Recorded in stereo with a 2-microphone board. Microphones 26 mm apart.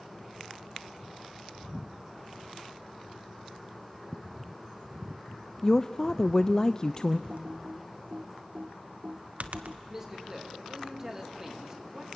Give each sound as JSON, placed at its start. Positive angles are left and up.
{"t": 5.6, "sound": "a woman speaking", "side_deg": 25, "distance_m": 0.5}
{"t": 7.3, "sound": "typing on a keyboard", "side_deg": -55, "distance_m": 1.0}
{"t": 9.9, "sound": "a man speaking", "side_deg": -20, "distance_m": 2.5}